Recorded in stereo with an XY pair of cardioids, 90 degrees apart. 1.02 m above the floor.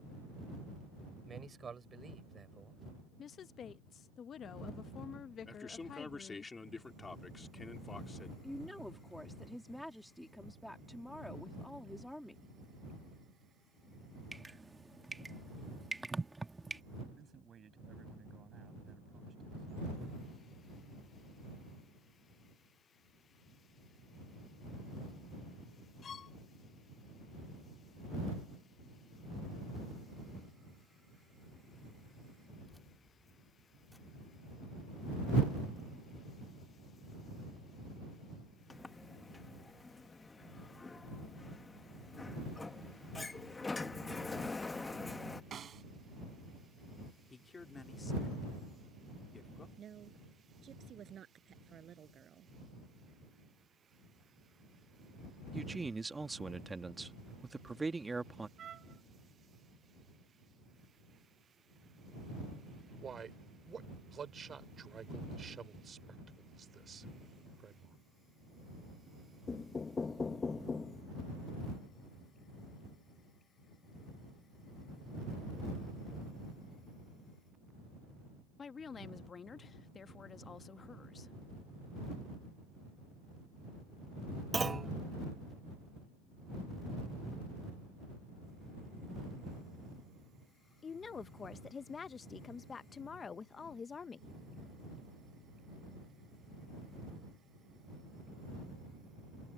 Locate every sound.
1.2 s a man speaking: 45° right
3.2 s a woman speaking: 65° left
5.5 s a man speaking: 30° left
8.4 s a woman speaking: 5° left
14.3 s dripping: 15° right
17.2 s a man speaking: 55° right
26.0 s a violin: 55° left
32.6 s keys jangling: 10° left
38.7 s a sliding door: 25° left
45.5 s a snare drum: 55° right
47.3 s a man speaking: 30° left
49.8 s a woman speaking: 65° right
55.5 s a man speaking: 25° right
58.6 s a trumpet: 65° right
63.0 s a man speaking: 50° right
69.5 s knocking: 35° left
78.6 s a woman speaking: 45° left
84.5 s a clunk: 30° right
90.8 s a woman speaking: 45° left